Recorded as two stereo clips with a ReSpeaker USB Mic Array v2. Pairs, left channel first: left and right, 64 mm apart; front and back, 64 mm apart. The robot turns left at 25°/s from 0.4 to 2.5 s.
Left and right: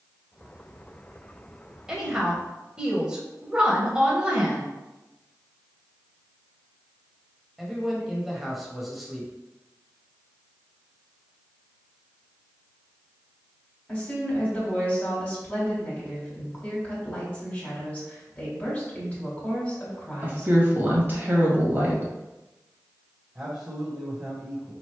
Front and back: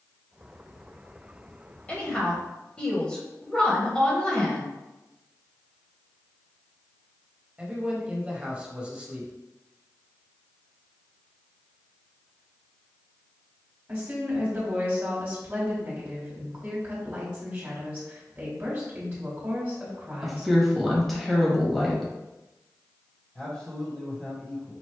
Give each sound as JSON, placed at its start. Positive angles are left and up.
{"t": 1.9, "sound": "a woman speaking", "azimuth_deg": -30, "distance_m": 1.0}
{"t": 7.6, "sound": "a man speaking", "azimuth_deg": -175, "distance_m": 0.9}
{"t": 13.9, "sound": "a woman speaking", "azimuth_deg": 135, "distance_m": 1.7}
{"t": 20.2, "sound": "a woman speaking", "azimuth_deg": -90, "distance_m": 1.2}
{"t": 23.4, "sound": "a man speaking", "azimuth_deg": -35, "distance_m": 1.1}